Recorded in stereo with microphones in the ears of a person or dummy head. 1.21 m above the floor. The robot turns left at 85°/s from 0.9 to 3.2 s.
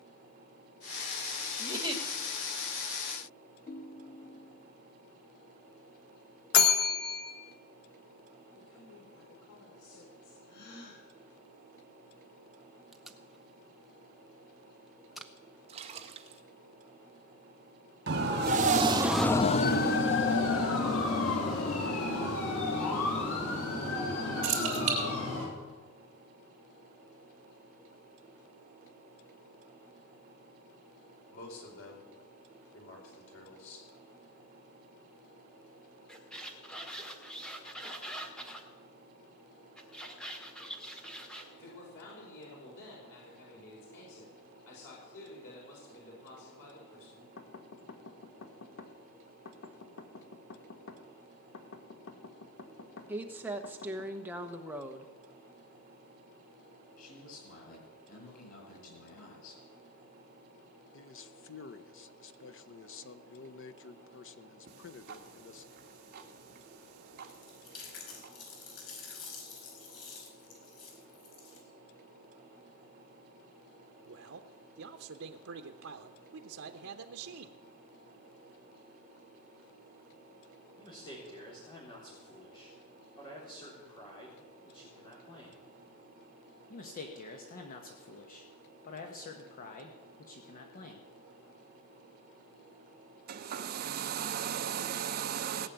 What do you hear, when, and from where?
1.6 s a giggle: 5° right, 1.9 m; by 2.0 s 45° right, 1.9 m
3.7 s a ringtone: 50° left (ahead or behind), 1.4 m
6.5 s a bell: 60° left (ahead or behind), 1.2 m
8.6 s a woman speaking: 85° left, 3.5 m
10.5 s a gasp: 65° left (ahead or behind), 7.5 m
12.9 s tape being pulled: 5° right (ahead or behind), 0.8 m
15.7 s a splash: 35° right (ahead or behind), 0.8 m
18.1 s a siren: 60° right (ahead or behind), 2 m; by 25.4 s 80° left, 10 m
24.4 s keys jangling: 45° right (ahead or behind), 3.5 m
31.3 s a man speaking: 75° left (ahead or behind), 5 m
36.1 s a squeak: centre (ahead or behind), 1.5 m
41.5 s a man speaking: 75° left (ahead or behind), 6 m
47.4 s knocking: 70° left (ahead or behind), 1.6 m
53.1 s a woman speaking: 10° right (ahead or behind), 1.1 m
57.0 s a man speaking: 50° left (ahead or behind), 10 m
60.9 s a man speaking: 60° left (ahead or behind), 0.9 m
64.7 s ticking: 60° right (ahead or behind), 1.2 m
67.3 s chewing: 85° left, 5 m
74.0 s a man speaking: 85° right, 0.8 m
80.8 s a man speaking: 20° left (ahead or behind), 4 m
86.7 s a man speaking: 45° left (ahead or behind), 1.4 m
93.3 s a hair dryer: 55° right (ahead or behind), 0.6 m